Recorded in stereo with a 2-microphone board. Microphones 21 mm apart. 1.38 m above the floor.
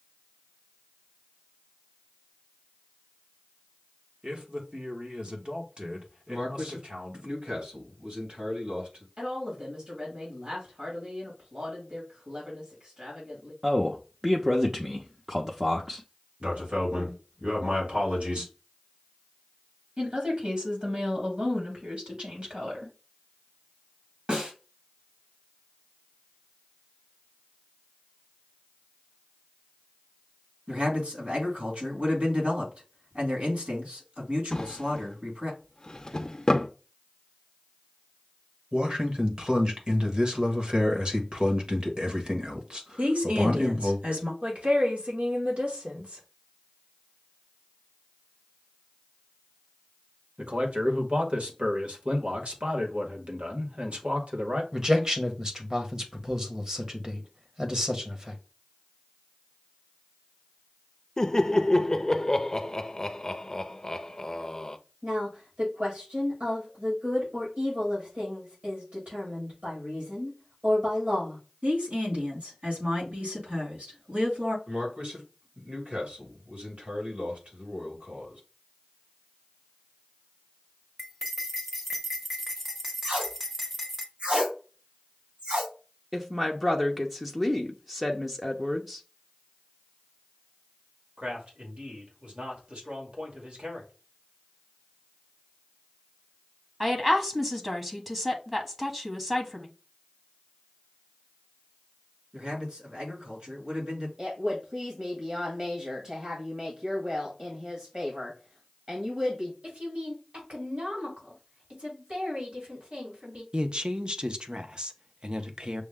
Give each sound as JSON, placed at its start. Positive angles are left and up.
{"t": 4.2, "sound": "a man speaking", "side_deg": -50, "distance_m": 1.3}
{"t": 6.3, "sound": "a man speaking", "side_deg": -55, "distance_m": 3.5}
{"t": 9.2, "sound": "a woman speaking", "side_deg": -45, "distance_m": 2.5}
{"t": 13.6, "sound": "a man speaking", "side_deg": -20, "distance_m": 0.6}
{"t": 16.4, "sound": "a man speaking", "side_deg": -70, "distance_m": 3.5}
{"t": 20.0, "sound": "a woman speaking", "side_deg": -50, "distance_m": 2.5}
{"t": 24.3, "sound": "a snare drum", "side_deg": -45, "distance_m": 2.5}
{"t": 30.7, "sound": "a man speaking", "side_deg": -80, "distance_m": 2.5}
{"t": 34.5, "sound": "a drawer", "side_deg": 35, "distance_m": 0.6}
{"t": 38.7, "sound": "a man speaking", "side_deg": -40, "distance_m": 1.5}
{"t": 43.0, "sound": "a woman speaking", "side_deg": -75, "distance_m": 1.7}
{"t": 44.4, "sound": "a woman speaking", "side_deg": -75, "distance_m": 1.4}
{"t": 50.4, "sound": "a man speaking", "side_deg": -75, "distance_m": 1.1}
{"t": 54.7, "sound": "a man speaking", "side_deg": -25, "distance_m": 1.1}
{"t": 61.2, "sound": "laughter", "side_deg": 25, "distance_m": 0.5}
{"t": 65.0, "sound": "a woman speaking", "side_deg": -60, "distance_m": 4.0}
{"t": 71.6, "sound": "a woman speaking", "side_deg": -75, "distance_m": 2.5}
{"t": 74.7, "sound": "a man speaking", "side_deg": -65, "distance_m": 3.0}
{"t": 81.0, "sound": "cutlery clinking", "side_deg": 0, "distance_m": 0.9}
{"t": 83.0, "sound": "tape being pulled", "side_deg": -60, "distance_m": 1.8}
{"t": 86.1, "sound": "a woman speaking", "side_deg": -10, "distance_m": 0.7}
{"t": 91.2, "sound": "a man speaking", "side_deg": -55, "distance_m": 2.0}
{"t": 96.8, "sound": "a woman speaking", "side_deg": -10, "distance_m": 1.1}
{"t": 102.3, "sound": "a man speaking", "side_deg": -45, "distance_m": 3.0}
{"t": 104.2, "sound": "a woman speaking", "side_deg": -35, "distance_m": 1.5}
{"t": 109.6, "sound": "a woman speaking", "side_deg": -70, "distance_m": 3.0}
{"t": 113.5, "sound": "a woman speaking", "side_deg": -40, "distance_m": 0.7}